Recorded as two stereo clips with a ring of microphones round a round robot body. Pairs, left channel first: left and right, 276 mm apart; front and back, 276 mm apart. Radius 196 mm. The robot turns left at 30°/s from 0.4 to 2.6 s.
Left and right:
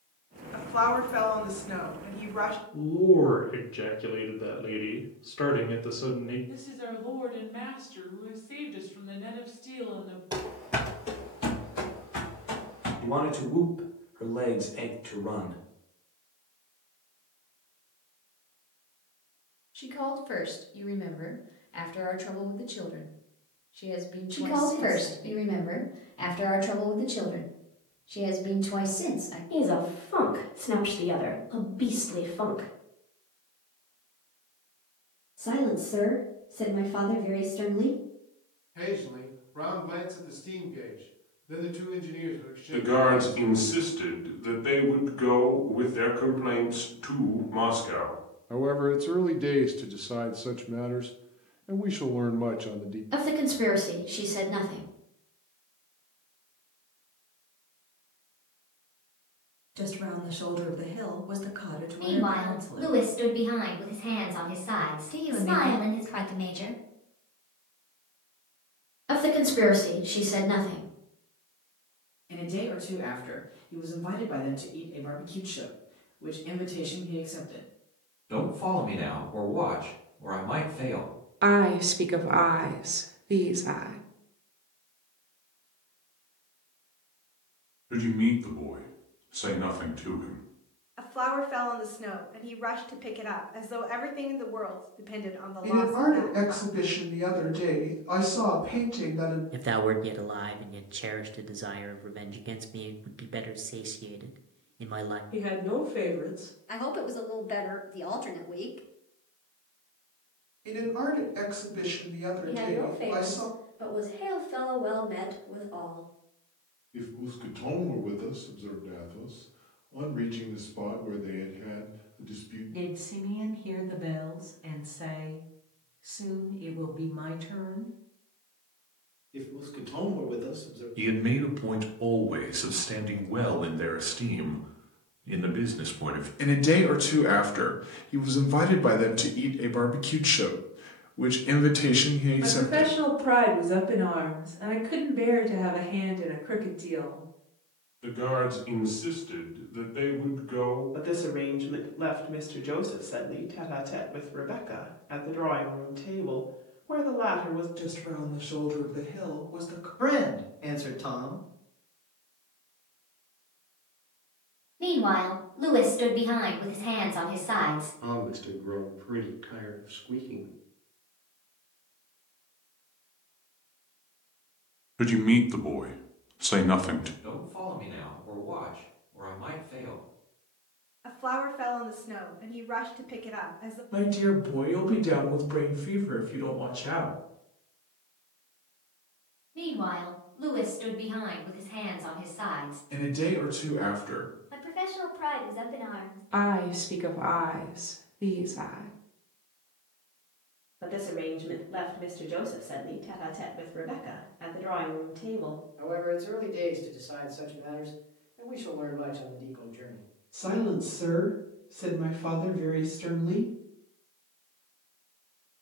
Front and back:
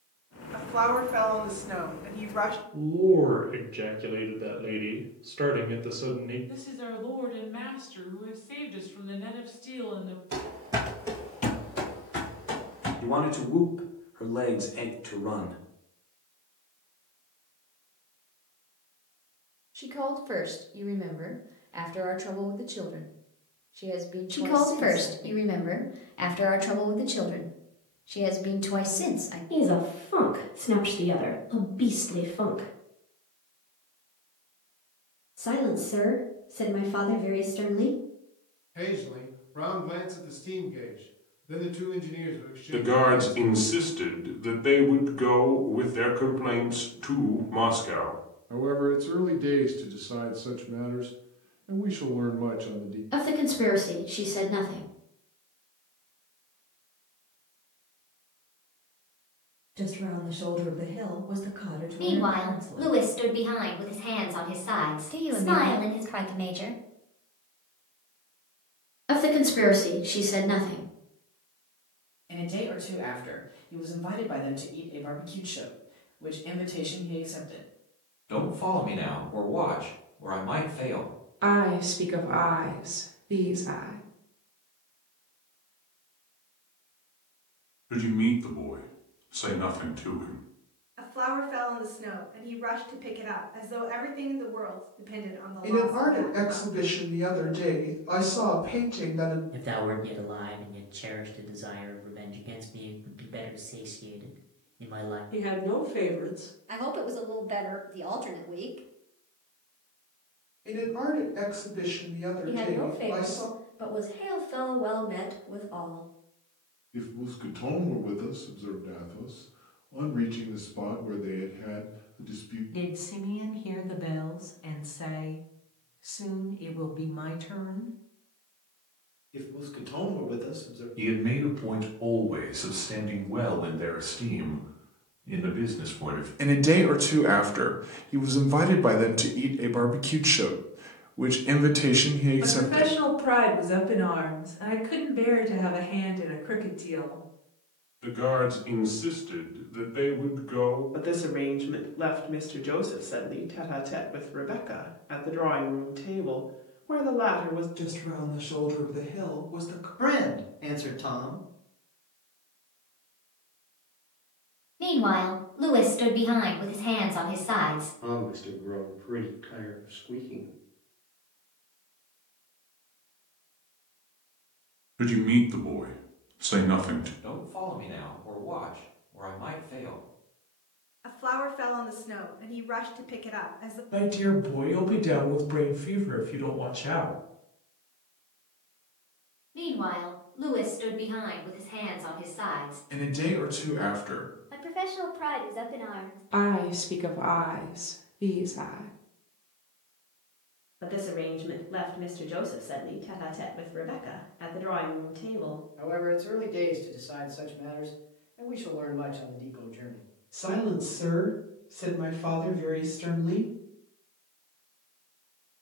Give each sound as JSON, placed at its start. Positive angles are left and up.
{"t": 0.5, "sound": "a woman speaking", "azimuth_deg": 135, "distance_m": 1.4}
{"t": 2.7, "sound": "a man speaking", "azimuth_deg": 130, "distance_m": 0.9}
{"t": 6.5, "sound": "a woman speaking", "azimuth_deg": 10, "distance_m": 2.0}
{"t": 10.3, "sound": "running footsteps", "azimuth_deg": -155, "distance_m": 0.9}
{"t": 13.0, "sound": "a man speaking", "azimuth_deg": 30, "distance_m": 1.9}
{"t": 19.8, "sound": "a woman speaking", "azimuth_deg": 105, "distance_m": 1.1}
{"t": 24.3, "sound": "a woman speaking", "azimuth_deg": 15, "distance_m": 1.0}
{"t": 29.5, "sound": "a woman speaking", "azimuth_deg": 50, "distance_m": 2.5}
{"t": 35.4, "sound": "a woman speaking", "azimuth_deg": 15, "distance_m": 0.8}
{"t": 38.8, "sound": "a man speaking", "azimuth_deg": 45, "distance_m": 2.5}
{"t": 42.7, "sound": "a man speaking", "azimuth_deg": 60, "distance_m": 1.4}
{"t": 48.5, "sound": "a man speaking", "azimuth_deg": -175, "distance_m": 0.5}
{"t": 53.1, "sound": "a woman speaking", "azimuth_deg": -45, "distance_m": 0.9}
{"t": 59.8, "sound": "a woman speaking", "azimuth_deg": -95, "distance_m": 1.5}
{"t": 62.0, "sound": "a woman speaking", "azimuth_deg": 10, "distance_m": 1.5}
{"t": 65.1, "sound": "a woman speaking", "azimuth_deg": 85, "distance_m": 1.2}
{"t": 69.1, "sound": "a woman speaking", "azimuth_deg": 50, "distance_m": 1.5}
{"t": 72.3, "sound": "a man speaking", "azimuth_deg": 75, "distance_m": 1.5}
{"t": 78.3, "sound": "a man speaking", "azimuth_deg": 10, "distance_m": 1.7}
{"t": 81.4, "sound": "a woman speaking", "azimuth_deg": -135, "distance_m": 0.7}
{"t": 87.9, "sound": "a man speaking", "azimuth_deg": -15, "distance_m": 1.5}
{"t": 91.0, "sound": "a woman speaking", "azimuth_deg": 175, "distance_m": 1.2}
{"t": 95.6, "sound": "a woman speaking", "azimuth_deg": -20, "distance_m": 1.8}
{"t": 99.5, "sound": "a man speaking", "azimuth_deg": -130, "distance_m": 0.7}
{"t": 105.3, "sound": "a woman speaking", "azimuth_deg": 55, "distance_m": 2.0}
{"t": 106.7, "sound": "a woman speaking", "azimuth_deg": 135, "distance_m": 1.0}
{"t": 110.7, "sound": "a woman speaking", "azimuth_deg": -90, "distance_m": 1.4}
{"t": 112.5, "sound": "a woman speaking", "azimuth_deg": 10, "distance_m": 2.5}
{"t": 116.9, "sound": "a man speaking", "azimuth_deg": 10, "distance_m": 2.5}
{"t": 122.7, "sound": "a woman speaking", "azimuth_deg": -25, "distance_m": 0.8}
{"t": 129.3, "sound": "a man speaking", "azimuth_deg": -15, "distance_m": 1.7}
{"t": 131.0, "sound": "a man speaking", "azimuth_deg": -105, "distance_m": 0.8}
{"t": 136.4, "sound": "a man speaking", "azimuth_deg": 105, "distance_m": 0.8}
{"t": 142.4, "sound": "a woman speaking", "azimuth_deg": -15, "distance_m": 1.4}
{"t": 148.0, "sound": "a man speaking", "azimuth_deg": 20, "distance_m": 2.5}
{"t": 150.9, "sound": "a woman speaking", "azimuth_deg": 35, "distance_m": 1.5}
{"t": 157.8, "sound": "a woman speaking", "azimuth_deg": 55, "distance_m": 2.5}
{"t": 160.0, "sound": "a man speaking", "azimuth_deg": 55, "distance_m": 2.0}
{"t": 164.8, "sound": "a woman speaking", "azimuth_deg": 10, "distance_m": 2.5}
{"t": 168.0, "sound": "a man speaking", "azimuth_deg": -85, "distance_m": 1.2}
{"t": 175.0, "sound": "a man speaking", "azimuth_deg": 180, "distance_m": 0.7}
{"t": 177.2, "sound": "a man speaking", "azimuth_deg": 55, "distance_m": 1.9}
{"t": 181.0, "sound": "a woman speaking", "azimuth_deg": -5, "distance_m": 0.8}
{"t": 183.9, "sound": "a woman speaking", "azimuth_deg": 50, "distance_m": 2.0}
{"t": 189.6, "sound": "a woman speaking", "azimuth_deg": 45, "distance_m": 2.0}
{"t": 192.9, "sound": "a man speaking", "azimuth_deg": 20, "distance_m": 1.6}
{"t": 194.5, "sound": "a woman speaking", "azimuth_deg": 85, "distance_m": 1.1}
{"t": 196.3, "sound": "a woman speaking", "azimuth_deg": -15, "distance_m": 0.6}
{"t": 200.8, "sound": "a woman speaking", "azimuth_deg": -5, "distance_m": 0.8}
{"t": 205.8, "sound": "a man speaking", "azimuth_deg": 10, "distance_m": 2.0}
{"t": 210.3, "sound": "a woman speaking", "azimuth_deg": -5, "distance_m": 2.0}